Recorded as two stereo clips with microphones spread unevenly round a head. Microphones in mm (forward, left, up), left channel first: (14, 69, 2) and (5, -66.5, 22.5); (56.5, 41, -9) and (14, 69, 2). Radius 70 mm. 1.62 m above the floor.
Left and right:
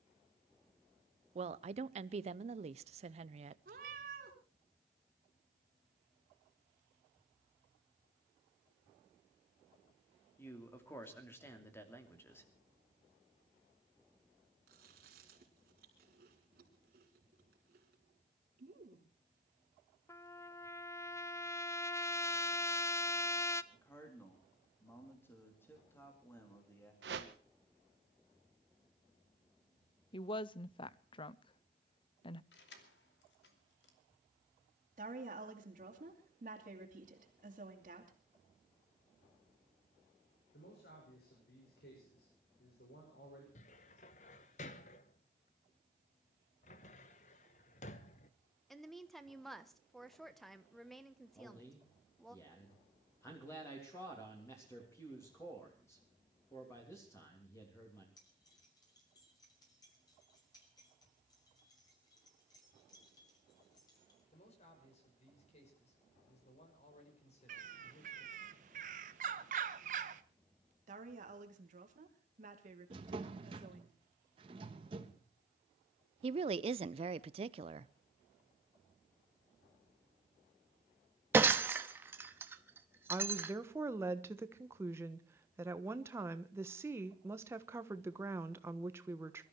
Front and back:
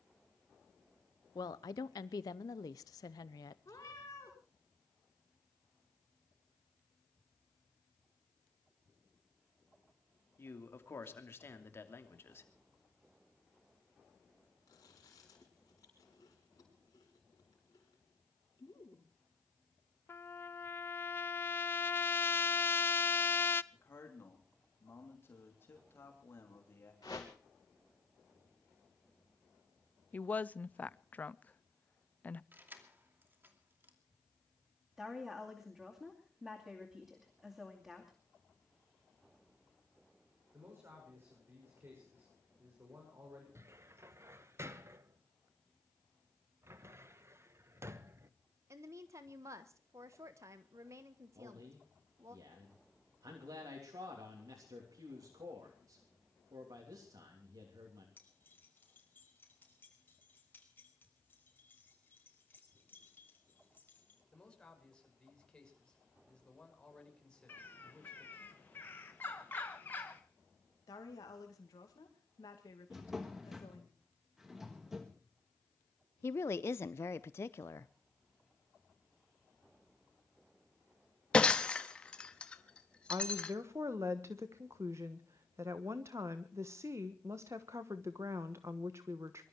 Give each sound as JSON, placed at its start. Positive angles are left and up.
{"t": 1.4, "sound": "a woman speaking", "azimuth_deg": -50, "distance_m": 0.7}
{"t": 3.6, "sound": "a cat meowing", "azimuth_deg": -90, "distance_m": 3.0}
{"t": 10.4, "sound": "a man speaking", "azimuth_deg": 10, "distance_m": 3.0}
{"t": 14.7, "sound": "chewing", "azimuth_deg": -70, "distance_m": 5.0}
{"t": 20.1, "sound": "a trumpet", "azimuth_deg": 15, "distance_m": 0.5}
{"t": 23.7, "sound": "a man speaking", "azimuth_deg": 10, "distance_m": 3.0}
{"t": 27.0, "sound": "a whoosh", "azimuth_deg": -90, "distance_m": 1.8}
{"t": 30.1, "sound": "a woman speaking", "azimuth_deg": 30, "distance_m": 0.6}
{"t": 32.5, "sound": "keys jangling", "azimuth_deg": 100, "distance_m": 2.5}
{"t": 35.0, "sound": "a woman speaking", "azimuth_deg": -130, "distance_m": 2.5}
{"t": 40.5, "sound": "a man speaking", "azimuth_deg": 110, "distance_m": 6.5}
{"t": 43.5, "sound": "a cupboard door", "azimuth_deg": 130, "distance_m": 1.1}
{"t": 48.7, "sound": "a woman speaking", "azimuth_deg": 180, "distance_m": 1.1}
{"t": 51.4, "sound": "a man speaking", "azimuth_deg": 160, "distance_m": 3.0}
{"t": 58.2, "sound": "keys jangling", "azimuth_deg": 20, "distance_m": 5.5}
{"t": 64.3, "sound": "a man speaking", "azimuth_deg": 40, "distance_m": 6.0}
{"t": 67.5, "sound": "a bird", "azimuth_deg": -105, "distance_m": 1.0}
{"t": 70.9, "sound": "a woman speaking", "azimuth_deg": -55, "distance_m": 2.5}
{"t": 72.9, "sound": "a drawer", "azimuth_deg": -135, "distance_m": 1.2}
{"t": 76.2, "sound": "a woman speaking", "azimuth_deg": -80, "distance_m": 0.5}
{"t": 81.3, "sound": "breaking glass", "azimuth_deg": -110, "distance_m": 1.0}
{"t": 83.1, "sound": "a woman speaking", "azimuth_deg": -165, "distance_m": 1.1}